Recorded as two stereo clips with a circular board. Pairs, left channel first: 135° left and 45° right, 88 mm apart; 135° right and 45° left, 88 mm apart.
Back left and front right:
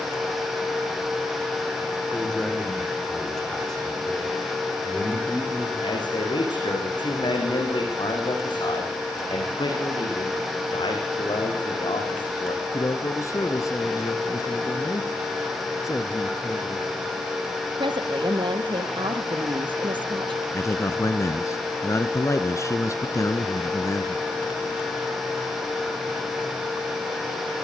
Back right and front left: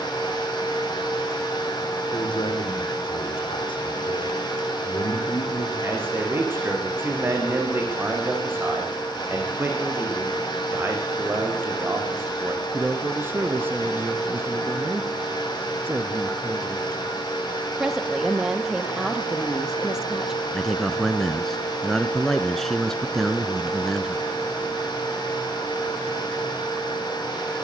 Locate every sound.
2.1 s a man speaking: 140° right, 8.5 m
5.8 s a man speaking: 110° left, 8.5 m
12.7 s a man speaking: 100° left, 2.5 m
17.8 s a woman speaking: 40° right, 3 m
20.5 s a man speaking: 140° left, 1.4 m